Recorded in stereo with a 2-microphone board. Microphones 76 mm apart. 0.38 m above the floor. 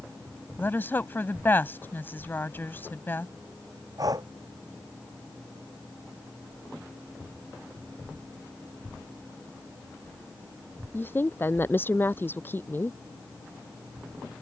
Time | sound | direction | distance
0.6 | a woman speaking | 30° left (ahead or behind) | ?
4.0 | breathing | 55° right (ahead or behind) | ?
10.9 | a woman speaking | 30° left (ahead or behind) | ?